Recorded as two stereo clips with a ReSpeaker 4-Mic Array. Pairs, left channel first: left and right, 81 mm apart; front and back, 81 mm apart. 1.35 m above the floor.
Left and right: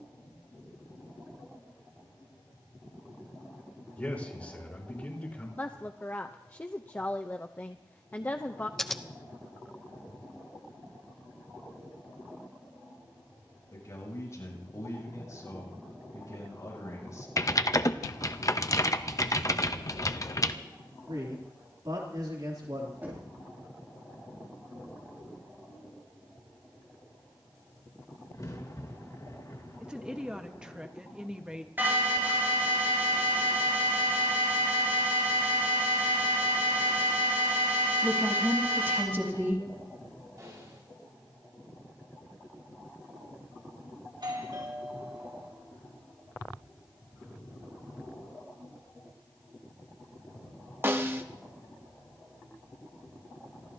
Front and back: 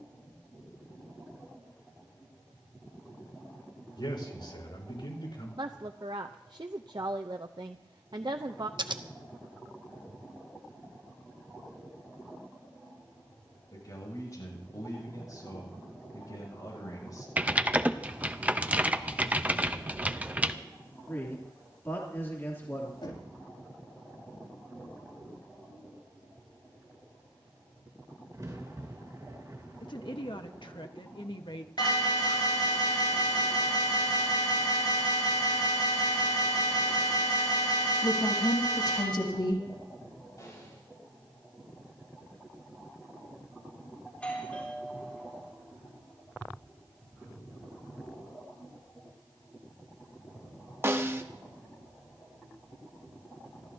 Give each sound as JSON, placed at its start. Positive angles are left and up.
{"t": 4.0, "sound": "a man speaking", "azimuth_deg": 15, "distance_m": 4.5}
{"t": 5.6, "sound": "a woman speaking", "azimuth_deg": 155, "distance_m": 0.8}
{"t": 8.8, "sound": "scissors", "azimuth_deg": 175, "distance_m": 0.8}
{"t": 13.7, "sound": "a man speaking", "azimuth_deg": 40, "distance_m": 7.5}
{"t": 17.4, "sound": "typing on a keyboard", "azimuth_deg": 115, "distance_m": 0.7}
{"t": 21.1, "sound": "a man speaking", "azimuth_deg": -60, "distance_m": 3.0}
{"t": 23.0, "sound": "knocking", "azimuth_deg": -25, "distance_m": 9.5}
{"t": 28.3, "sound": "a crack", "azimuth_deg": 135, "distance_m": 2.0}
{"t": 29.8, "sound": "a woman speaking", "azimuth_deg": -10, "distance_m": 1.4}
{"t": 31.8, "sound": "an alarm", "azimuth_deg": -25, "distance_m": 9.0}
{"t": 38.0, "sound": "a woman speaking", "azimuth_deg": -25, "distance_m": 2.5}
{"t": 40.4, "sound": "a snare drum", "azimuth_deg": -50, "distance_m": 8.0}
{"t": 44.1, "sound": "a doorbell", "azimuth_deg": -75, "distance_m": 4.0}
{"t": 50.8, "sound": "a snare drum", "azimuth_deg": -140, "distance_m": 0.9}